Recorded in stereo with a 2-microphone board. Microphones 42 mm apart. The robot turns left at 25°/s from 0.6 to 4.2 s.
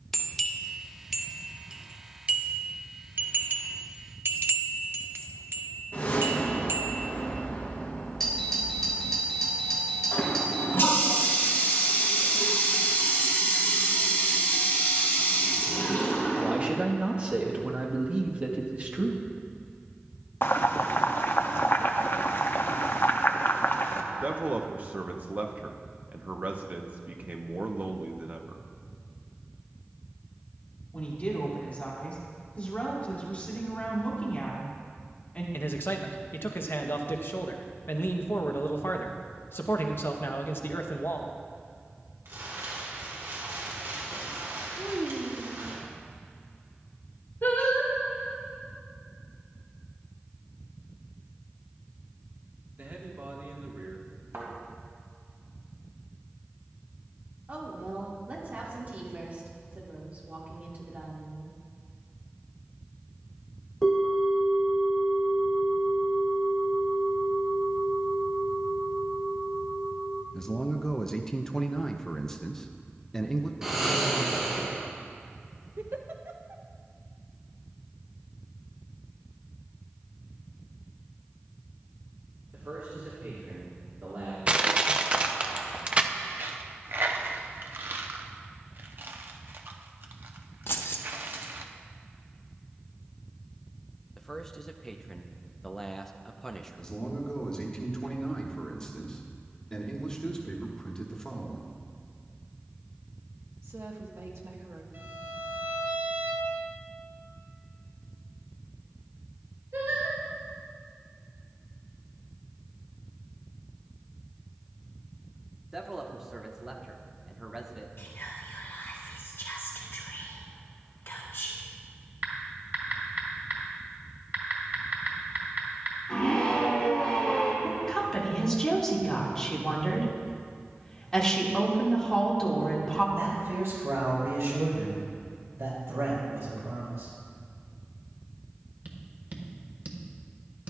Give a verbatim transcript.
Why should I not say it when I believe that it is true? Several of her servants left her, and her residence became more lonely than ever. When he did open his eyes, his relatives were sitting around looking at him. And in his excitement, he took his hand off Dick's shoulder and leaned forward a little farther, supporting himself now against the earthen wall. The heavy body in the rear. Oh, no, let's have some tea first, said Rose, walking into the dining room. As long ago as eighteen twenty-nine, for instance, and England... The first is a patron, the last... The first is a patron, the last a punisher. As long ago as eighteen twenty-nine, for instance, an English newspaper printed the following. Serve with baked macaroni. Several of her servants left her, and her residence... You know your life is just a dream, don't you? What company has Josie got, she wondered, as she opened the hall door and popped... That fierce growl reassured her. That threat was a promise.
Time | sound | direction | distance
0.1 | a bell | 5° left (ahead or behind) | 0.6 m
5.9 | a whoosh | 40° left (ahead or behind) | 1.0 m
8.2 | a doorbell | 10° left (ahead or behind) | 3.5 m
10.1 | a running tap | 65° left (ahead or behind) | 3 m
16.4 | a man speaking | 35° right (ahead or behind) | 1.2 m
20.4 | boiling | 55° left (ahead or behind) | 0.6 m
24.2 | a man speaking | 40° right (ahead or behind) | 0.8 m
30.9 | a woman speaking | 35° left (ahead or behind) | 2.5 m
35.5 | a man speaking | 60° left (ahead or behind) | 0.8 m
42.2 | crumpling | 80° right | 3.5 m
44.8 | a child speaking | 80° right | 1.6 m
47.4 | singing | 60° left (ahead or behind) | 2.5 m
52.8 | a man speaking | 50° right (ahead or behind) | 1.4 m
54.3 | a thud | 80° right | 2.5 m
57.5 | a woman speaking | 40° right (ahead or behind) | 2.0 m
63.8 | a bell | 15° left (ahead or behind) | 1.8 m
70.3 | a man speaking | 10° left (ahead or behind) | 0.5 m
73.6 | snoring | 15° right (ahead or behind) | 2.5 m
75.8 | a giggle | 55° right (ahead or behind) | 0.6 m
82.5 | a man speaking | 80° right | 2.5 m
84.5 | crushing | 30° right (ahead or behind) | 0.5 m
86.4 | a dropped coin | 55° right (ahead or behind) | 0.7 m
90.7 | keys jangling | 60° left (ahead or behind) | 0.6 m
94.2 | a man speaking | 10° left (ahead or behind) | 0.6 m
96.8 | a man speaking | 15° left (ahead or behind) | 1.4 m
103.6 | a woman speaking | 75° right (ahead or behind) | 1.3 m
104.9 | a violin | 65° right (ahead or behind) | 3 m
109.7 | singing | 70° right (ahead or behind) | 3 m
115.7 | a man speaking | 10° right (ahead or behind) | 1.0 m
118.0 | whispering | 65° left (ahead or behind) | 1.9 m
122.2 | typing on a keyboard | 45° right (ahead or behind) | 2 m
126.1 | a scream | 25° left (ahead or behind) | 3 m
127.6 | a woman speaking | 15° left (ahead or behind) | 1.8 m
133.2 | a man speaking | 80° right | 4 m
138.8 | tapping | 45° right (ahead or behind) | 1.3 m